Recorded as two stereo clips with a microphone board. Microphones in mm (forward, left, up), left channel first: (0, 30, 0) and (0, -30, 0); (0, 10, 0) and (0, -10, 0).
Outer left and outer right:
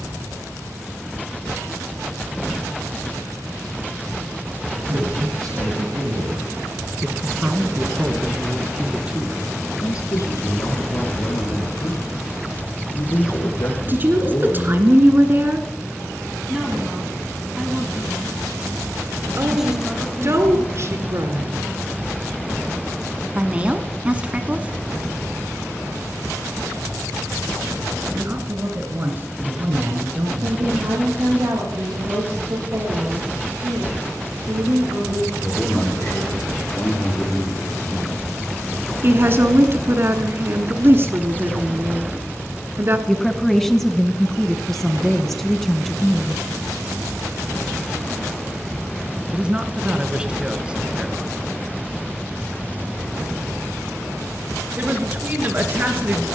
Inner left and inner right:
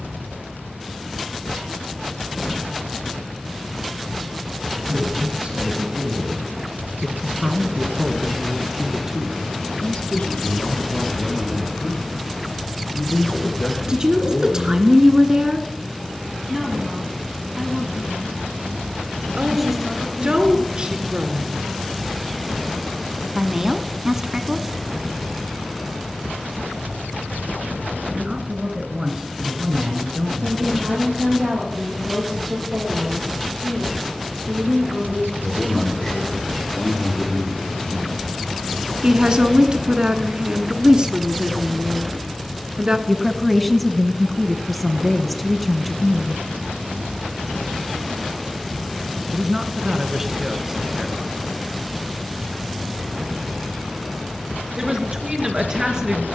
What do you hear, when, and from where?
4.8 s a man speaking: 75° right (ahead or behind), 6.5 m
7.0 s a man speaking: 20° right (ahead or behind), 1.3 m
9.7 s a man speaking: 70° left (ahead or behind), 4.5 m
13.9 s a woman speaking: 35° right (ahead or behind), 1.8 m
16.5 s a woman speaking: 5° right (ahead or behind), 1.6 m
19.4 s a woman speaking: 55° right (ahead or behind), 1.9 m
23.4 s a woman speaking: 20° right (ahead or behind), 1.2 m
28.1 s a man speaking: 35° right (ahead or behind), 1.6 m
30.4 s a woman speaking: 45° right (ahead or behind), 10 m
35.4 s a man speaking: 35° left (ahead or behind), 5.5 m
39.0 s a woman speaking: 40° right (ahead or behind), 1.3 m
43.1 s a woman speaking: 5° left (ahead or behind), 1.2 m
49.3 s a man speaking: 20° right (ahead or behind), 1.5 m
54.8 s a woman speaking: 30° right (ahead or behind), 2.5 m